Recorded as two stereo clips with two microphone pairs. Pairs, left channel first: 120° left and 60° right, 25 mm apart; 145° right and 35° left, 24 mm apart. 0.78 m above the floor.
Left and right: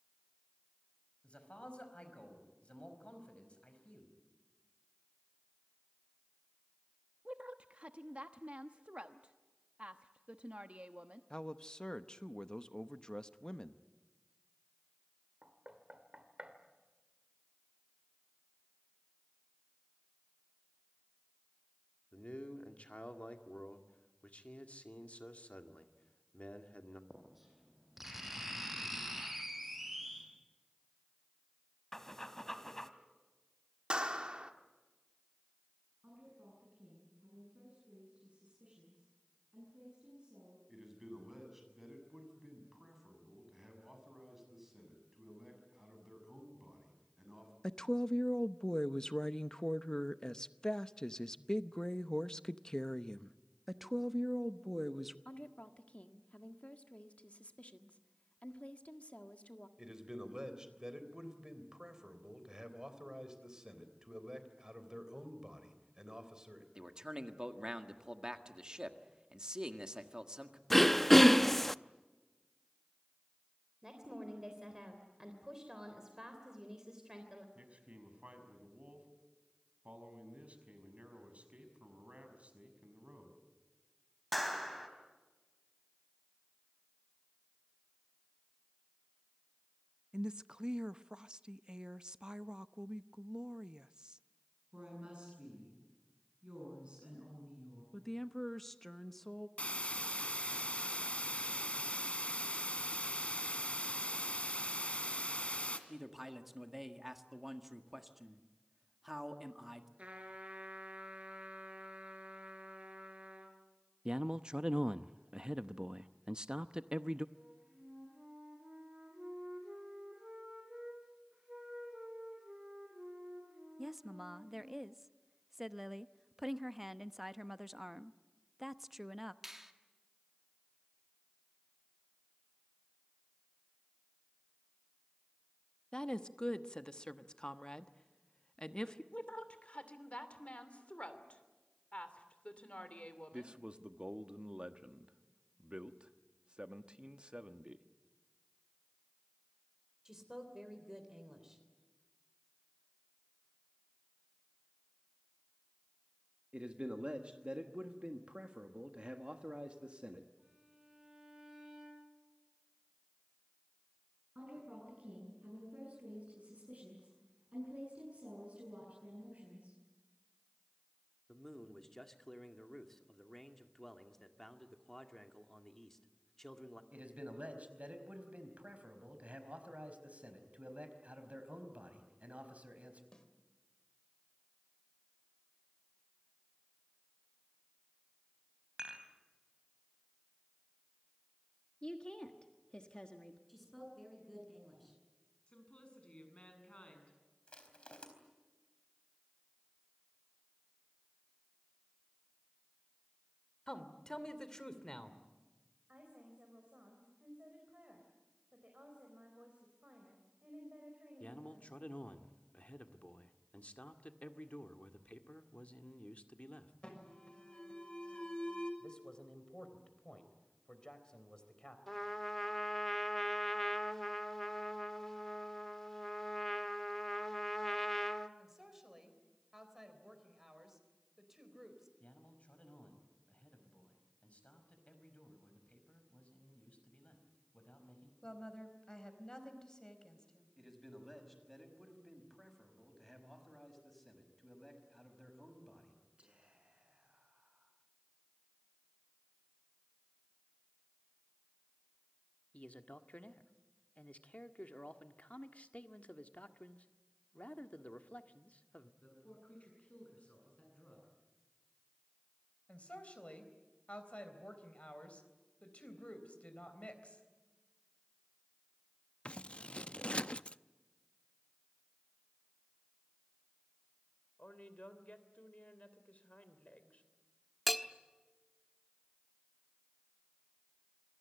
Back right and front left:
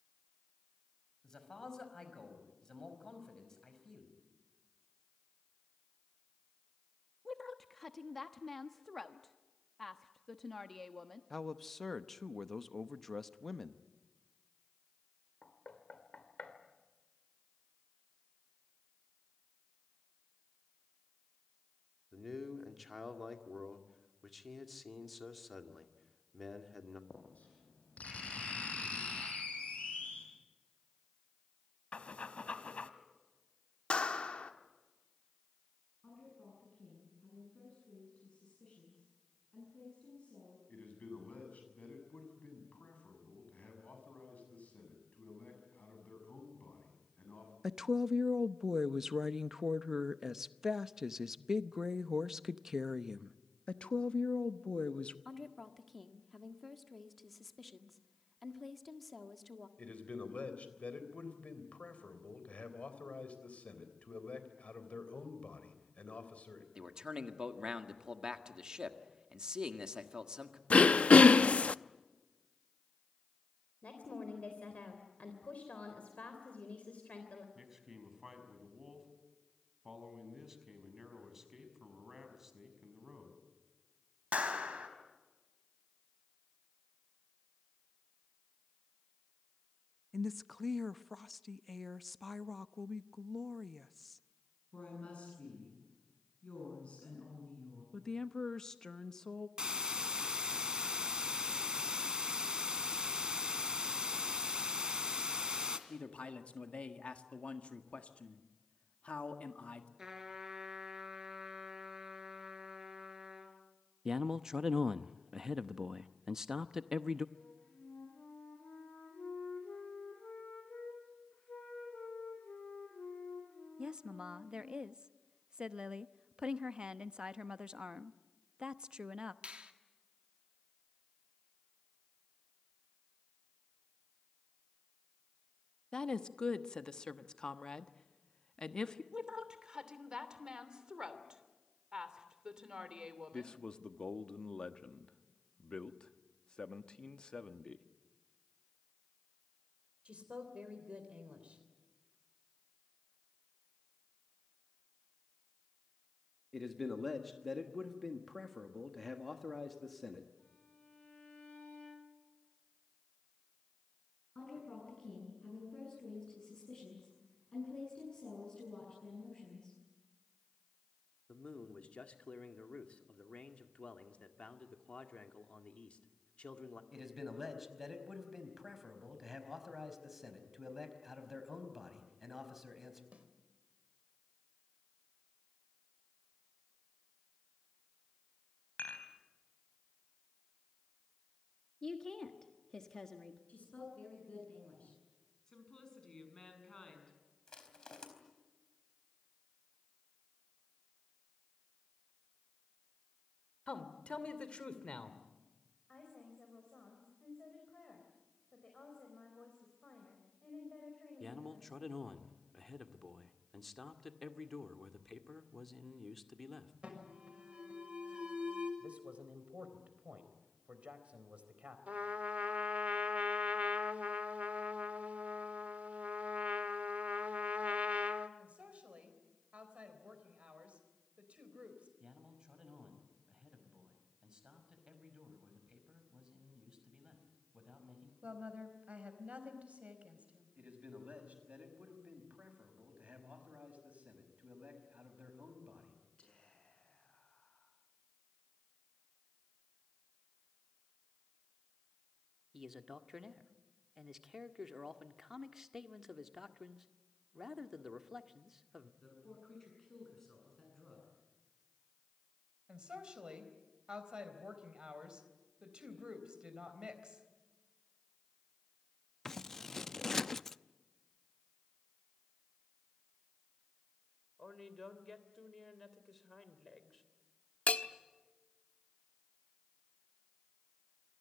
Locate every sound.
1.2 s a man speaking: 150° left, 5 m
7.2 s a woman speaking: 65° right, 0.8 m
11.3 s a man speaking: 145° left, 0.9 m
15.4 s knocking: 110° right, 2.5 m
22.1 s a man speaking: 130° left, 2 m
27.1 s writing: 145° right, 7 m
31.9 s breathing: 170° right, 1.6 m
33.9 s a clap: 110° right, 1.7 m
36.0 s a woman speaking: 105° right, 9 m
40.7 s a man speaking: 145° right, 7.5 m
47.6 s a woman speaking: 90° left, 0.7 m
53.7 s a woman speaking: 140° right, 1.0 m
55.2 s a woman speaking: 130° left, 1.6 m
59.8 s a man speaking: 125° right, 3.5 m
66.8 s a man speaking: 15° right, 1.8 m
70.7 s throat clearing: 165° right, 0.6 m
73.8 s a woman speaking: 130° right, 3.5 m
77.5 s a man speaking: 40° right, 5 m
84.3 s a clap: 25° left, 4 m
90.1 s a woman speaking: 60° right, 0.6 m
94.7 s a woman speaking: 110° right, 9.5 m
97.9 s a woman speaking: 175° right, 1.0 m
99.6 s a hiss: 90° left, 1.9 m
105.9 s a man speaking: 145° right, 1.7 m
110.0 s a trumpet: 35° right, 3.5 m
114.0 s a man speaking: 30° right, 0.6 m
117.3 s a flute: 130° right, 6 m
123.8 s a woman speaking: 10° left, 0.8 m
129.4 s a finger snap: 5° left, 1.7 m
135.9 s a woman speaking: 165° left, 1.0 m
139.1 s a woman speaking: 90° left, 3 m
143.3 s a man speaking: 100° right, 1.3 m
150.1 s a woman speaking: 5° left, 3.5 m
156.5 s a man speaking: 60° right, 1.4 m
160.4 s a violin: 135° right, 10 m
164.3 s a woman speaking: 95° right, 9 m
171.3 s a man speaking: 170° right, 2 m
176.9 s a man speaking: 45° right, 4 m
183.1 s a snare drum: 60° left, 2.5 m
188.8 s dishes clattering: 125° right, 3 m
191.8 s a woman speaking: 160° left, 1.6 m
193.5 s a woman speaking: 160° right, 9 m
195.5 s a woman speaking: 155° left, 6 m
197.5 s crushing: 155° left, 4 m
203.7 s a man speaking: straight behind, 2.5 m
205.9 s a woman speaking: 95° right, 4.5 m
211.2 s a man speaking: 135° left, 1.7 m
216.8 s an alarm: 75° left, 6 m
218.8 s a man speaking: 60° left, 4 m
221.9 s a trumpet: 40° left, 1.2 m
228.4 s a woman speaking: 10° left, 4.5 m
232.0 s a man speaking: 90° left, 5.5 m
238.2 s a woman speaking: 55° left, 4.5 m
240.6 s a man speaking: 35° left, 6 m
246.2 s whispering: 105° right, 8 m
252.5 s a man speaking: 110° left, 1.5 m
259.0 s a man speaking: 145° left, 8 m
262.7 s a woman speaking: 90° left, 3.5 m
269.2 s scissors: 150° left, 0.5 m
274.4 s a woman speaking: 130° left, 2.5 m
277.7 s a bell: 155° right, 1.1 m